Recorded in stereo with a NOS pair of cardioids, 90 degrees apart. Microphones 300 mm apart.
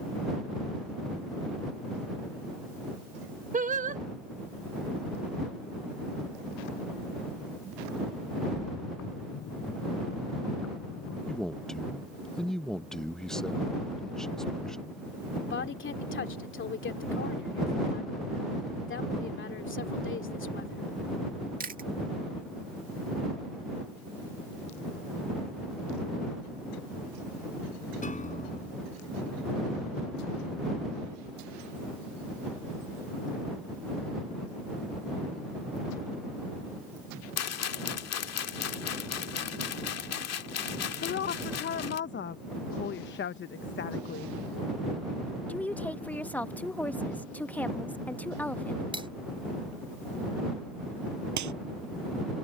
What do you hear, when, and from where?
3.5 s singing: 25° right
8.5 s a splash: 65° left
11.3 s a man speaking: straight ahead
15.4 s a woman speaking: 40° left
21.6 s chewing: 30° right
28.0 s a piano: 25° left
37.4 s a rattle: 60° left
41.0 s a woman speaking: 40° left
45.5 s a woman speaking: 5° left
48.9 s cutlery clinking: 15° right
51.4 s a clap: 70° right